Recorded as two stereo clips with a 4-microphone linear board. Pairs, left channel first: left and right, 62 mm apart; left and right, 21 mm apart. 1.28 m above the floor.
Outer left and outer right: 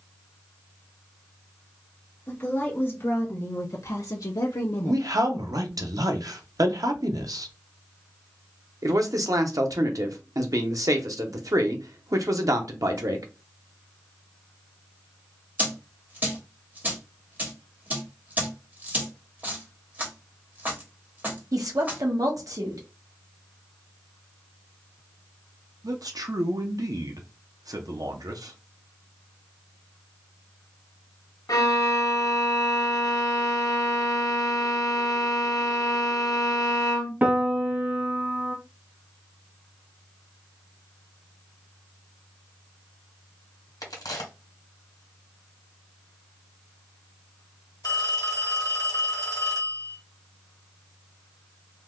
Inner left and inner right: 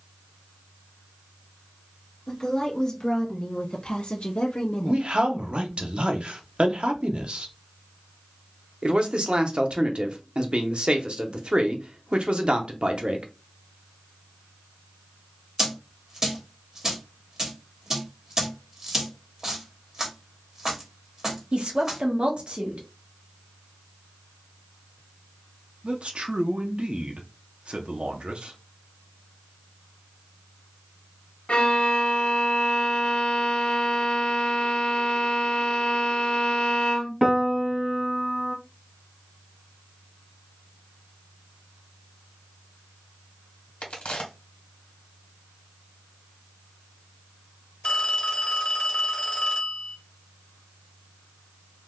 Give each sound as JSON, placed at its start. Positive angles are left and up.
{"t": 2.3, "sound": "a woman speaking", "side_deg": 25, "distance_m": 1.3}
{"t": 4.8, "sound": "a man speaking", "side_deg": -75, "distance_m": 0.7}
{"t": 8.8, "sound": "a man speaking", "side_deg": -65, "distance_m": 0.7}
{"t": 15.6, "sound": "a dropped coin", "side_deg": -25, "distance_m": 1.2}
{"t": 21.5, "sound": "a woman speaking", "side_deg": -70, "distance_m": 1.0}
{"t": 25.8, "sound": "a man speaking", "side_deg": -75, "distance_m": 0.5}
{"t": 31.5, "sound": "a violin", "side_deg": 70, "distance_m": 0.7}
{"t": 37.2, "sound": "a piano", "side_deg": -25, "distance_m": 0.7}
{"t": 43.8, "sound": "a crack", "side_deg": 75, "distance_m": 1.3}
{"t": 47.8, "sound": "a phone ringing", "side_deg": 75, "distance_m": 1.3}